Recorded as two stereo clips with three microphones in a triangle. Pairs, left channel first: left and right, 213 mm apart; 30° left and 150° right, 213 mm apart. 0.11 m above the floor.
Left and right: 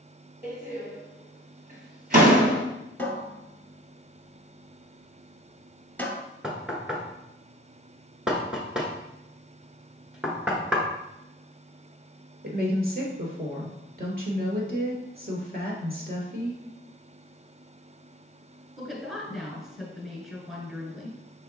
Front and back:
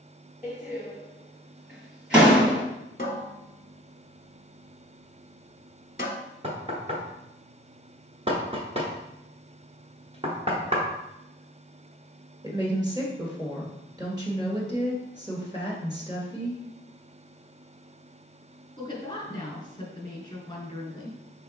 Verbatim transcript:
Me too. It made him sick before. Don't you know it did? So fat and stuffy. Look at that now, said the Major wonderingly.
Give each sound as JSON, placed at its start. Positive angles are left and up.
{"t": 0.4, "sound": "a door slam", "azimuth_deg": -65, "distance_m": 1.6}
{"t": 3.0, "sound": "a cupboard door", "azimuth_deg": 15, "distance_m": 0.9}
{"t": 6.4, "sound": "knocking", "azimuth_deg": -175, "distance_m": 1.0}
{"t": 12.4, "sound": "a woman speaking", "azimuth_deg": -85, "distance_m": 1.7}
{"t": 18.8, "sound": "a woman speaking", "azimuth_deg": -5, "distance_m": 1.2}